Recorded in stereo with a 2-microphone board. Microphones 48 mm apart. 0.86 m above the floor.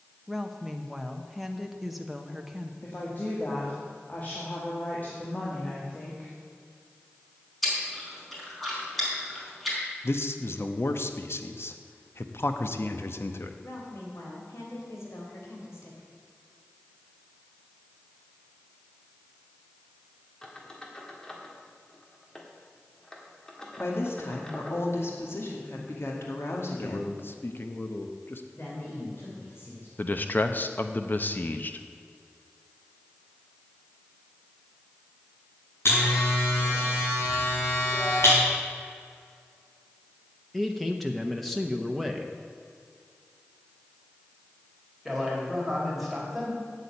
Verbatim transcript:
Ralph meanwhile handed Isabel her canfix. If I do that, I shall have a right to the money, I think. This is the worst species. Hypocrisy enters into it. Ralph meanwhile handed Isabel her candlestick. By this time, her old disposition had begun to rouse again. They were speaking little, just... Then the evening took me to see it. The distress of the besieged. Aid came to them in a singular way. Shall I run on and stop them?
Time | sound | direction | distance
0.3 | a woman speaking | centre (ahead or behind) | 0.9 m
2.8 | a woman speaking | 35° left (ahead or behind) | 2 m
7.6 | chewing | 5° left (ahead or behind) | 4.5 m
10.0 | a man speaking | 60° left (ahead or behind) | 0.8 m
13.6 | a woman speaking | 75° left (ahead or behind) | 3.5 m
20.4 | a squeak | 15° left (ahead or behind) | 1.6 m
23.8 | a woman speaking | 65° left (ahead or behind) | 2 m
26.8 | a man speaking | 50° left (ahead or behind) | 0.9 m
28.6 | a man speaking | 55° left (ahead or behind) | 3 m
30.0 | a man speaking | 40° left (ahead or behind) | 0.8 m
35.9 | a buzzer | 65° left (ahead or behind) | 5 m
40.5 | a man speaking | 5° left (ahead or behind) | 0.9 m
45.0 | a man speaking | 5° right (ahead or behind) | 4.5 m